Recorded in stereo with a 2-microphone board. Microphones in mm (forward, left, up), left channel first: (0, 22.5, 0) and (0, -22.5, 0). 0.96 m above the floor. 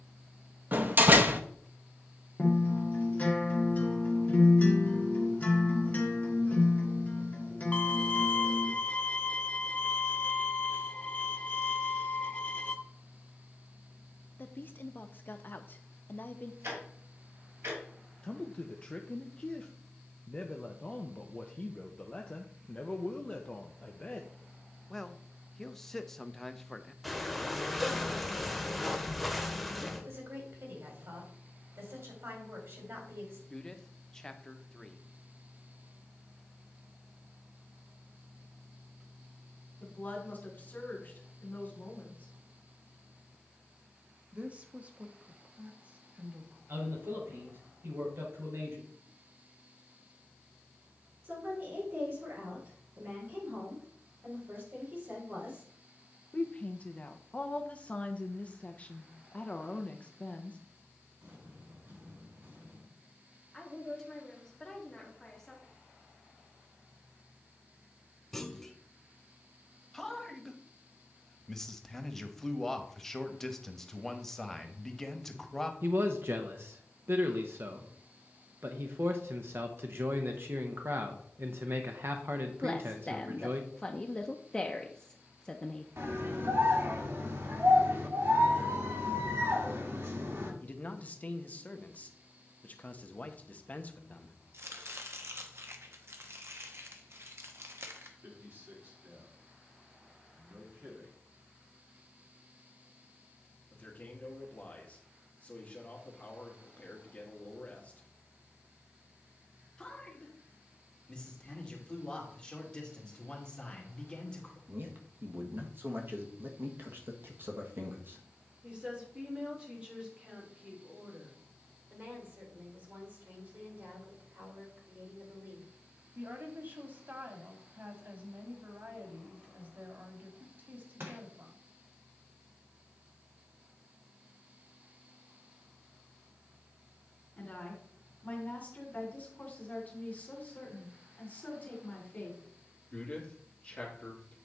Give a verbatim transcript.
The beast in the box got out, and I've been tumbled to the trick in a jiff. Never let on but what he wrote the letter. Never will let on, I bet. Well, he'll sit sometimes for an... It was a great pity, I thought, that such a fine work should not be ex- Judith, chapter three. The blood must have surged in those moments. This was what perplexed and out in the Philippines, he worked up to a major. So when the eight days were out, the man came home, and the first thing he said was, "We painted out all the signs in this section at our own expense. I will go to my rooms, but I do not require supper." Hide! Missus Tanager flew off a short distance to one side and began to crop. He was jealous, bitterly so. But he forced himself to join the cheering crowd and to make a half-hearted pretense of rejoicing. The funny little fairies, said the maid. He did not disdain his servants, which caused his wife to dispense with them. fifty-six down. No kidding. But there came no replies, so he shut off the power and prepared to get a little rest. Hide! Missus Tanager flew off a short distance to one side and began to cry. Yet he would not so much as let me touch the tips of her fingers. He says female teachers can't keep order. The man certainly was one strangely endowed with the power of creating a belief. The artificial style has as many varieties as there are different tastes to gratify. And I, my master, thy discourses are to me so certain, and so take my faith. Judith, chapter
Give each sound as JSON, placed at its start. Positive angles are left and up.
{"t": 0.7, "sound": "a door slam", "side_deg": -45, "distance_m": 0.5}
{"t": 2.4, "sound": "a guitar", "side_deg": 35, "distance_m": 1.5}
{"t": 7.7, "sound": "a violin", "side_deg": 35, "distance_m": 0.8}
{"t": 14.4, "sound": "a woman speaking", "side_deg": 45, "distance_m": 0.7}
{"t": 16.6, "sound": "ticking", "side_deg": -80, "distance_m": 2.0}
{"t": 18.2, "sound": "a man speaking", "side_deg": 25, "distance_m": 0.6}
{"t": 24.9, "sound": "a man speaking", "side_deg": 10, "distance_m": 0.5}
{"t": 27.0, "sound": "breathing", "side_deg": 0, "distance_m": 1.0}
{"t": 30.0, "sound": "a woman speaking", "side_deg": -70, "distance_m": 3.0}
{"t": 33.5, "sound": "a man speaking", "side_deg": 15, "distance_m": 0.8}
{"t": 39.8, "sound": "a woman speaking", "side_deg": 40, "distance_m": 2.5}
{"t": 44.3, "sound": "a woman speaking", "side_deg": -30, "distance_m": 0.9}
{"t": 46.7, "sound": "a man speaking", "side_deg": -70, "distance_m": 5.0}
{"t": 51.2, "sound": "a woman speaking", "side_deg": -60, "distance_m": 3.5}
{"t": 56.3, "sound": "a woman speaking", "side_deg": 30, "distance_m": 0.7}
{"t": 61.2, "sound": "an explosion", "side_deg": -55, "distance_m": 4.5}
{"t": 63.5, "sound": "a woman speaking", "side_deg": 10, "distance_m": 2.5}
{"t": 68.3, "sound": "a clunk", "side_deg": 10, "distance_m": 1.0}
{"t": 69.9, "sound": "a man speaking", "side_deg": 10, "distance_m": 0.9}
{"t": 75.8, "sound": "a man speaking", "side_deg": -60, "distance_m": 0.7}
{"t": 82.6, "sound": "a woman speaking", "side_deg": 20, "distance_m": 0.6}
{"t": 86.0, "sound": "a scream", "side_deg": -70, "distance_m": 1.8}
{"t": 90.6, "sound": "a man speaking", "side_deg": 35, "distance_m": 0.8}
{"t": 94.5, "sound": "chopping", "side_deg": -70, "distance_m": 1.0}
{"t": 98.2, "sound": "a man speaking", "side_deg": -55, "distance_m": 2.5}
{"t": 103.7, "sound": "a man speaking", "side_deg": 30, "distance_m": 2.0}
{"t": 109.8, "sound": "a man speaking", "side_deg": 20, "distance_m": 2.5}
{"t": 114.7, "sound": "a man speaking", "side_deg": -55, "distance_m": 1.4}
{"t": 118.6, "sound": "a woman speaking", "side_deg": -25, "distance_m": 3.0}
{"t": 121.9, "sound": "a woman speaking", "side_deg": -45, "distance_m": 3.5}
{"t": 126.2, "sound": "a woman speaking", "side_deg": -50, "distance_m": 1.6}
{"t": 131.0, "sound": "crushing", "side_deg": -55, "distance_m": 1.4}
{"t": 137.4, "sound": "a woman speaking", "side_deg": 35, "distance_m": 2.5}
{"t": 142.9, "sound": "a man speaking", "side_deg": 25, "distance_m": 2.5}